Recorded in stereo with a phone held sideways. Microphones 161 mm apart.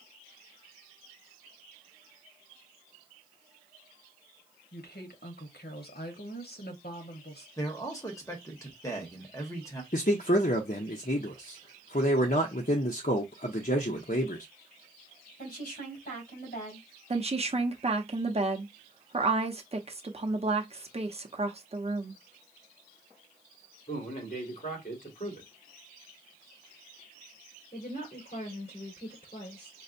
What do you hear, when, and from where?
4.7 s a woman speaking: 85° left, 1.0 m
7.6 s a man speaking: 20° left (ahead or behind), 1.3 m
9.9 s a man speaking: 65° left (ahead or behind), 0.6 m
15.4 s a woman speaking: 60° left (ahead or behind), 2.5 m
17.1 s a woman speaking: 40° right (ahead or behind), 0.7 m
23.9 s a man speaking: 55° left (ahead or behind), 1.9 m
27.7 s a woman speaking: 45° left (ahead or behind), 4 m